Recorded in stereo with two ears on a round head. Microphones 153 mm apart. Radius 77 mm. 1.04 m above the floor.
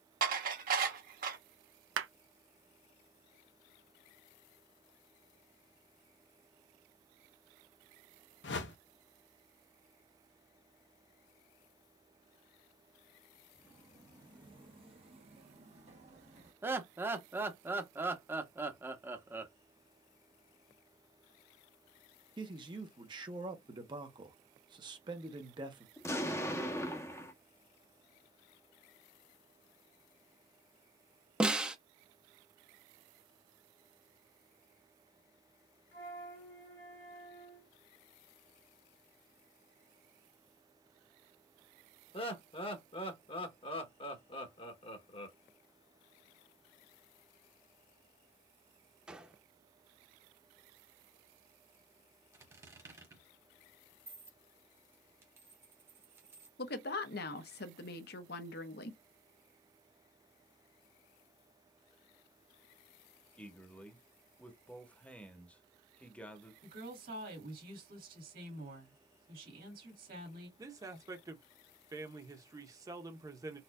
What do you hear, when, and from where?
0.2 s dishes clattering: 55° right (ahead or behind), 1.0 m
2.0 s a clap: 80° right, 0.7 m
8.4 s a whoosh: 75° left (ahead or behind), 0.7 m
13.6 s footsteps: 15° right (ahead or behind), 1.0 m; by 16.5 s 40° right (ahead or behind), 2 m
16.6 s laughter: 15° right (ahead or behind), 0.8 m
22.4 s a man speaking: 25° right (ahead or behind), 0.8 m
26.0 s an explosion: 15° left (ahead or behind), 0.7 m
31.4 s a snare drum: 5° right (ahead or behind), 0.6 m
35.9 s a flute: 80° left, 1.8 m
42.1 s laughter: 35° left (ahead or behind), 0.9 m
49.1 s a gunshot: 5° right (ahead or behind), 0.7 m
52.3 s a squeak: 20° right (ahead or behind), 1.3 m
54.1 s a dropped coin: 15° right (ahead or behind), 1.1 m
56.6 s a woman speaking: 65° left (ahead or behind), 0.8 m
63.4 s a man speaking: 10° left (ahead or behind), 0.9 m
66.6 s a woman speaking: 55° right (ahead or behind), 2 m
70.6 s a man speaking: 20° right (ahead or behind), 0.8 m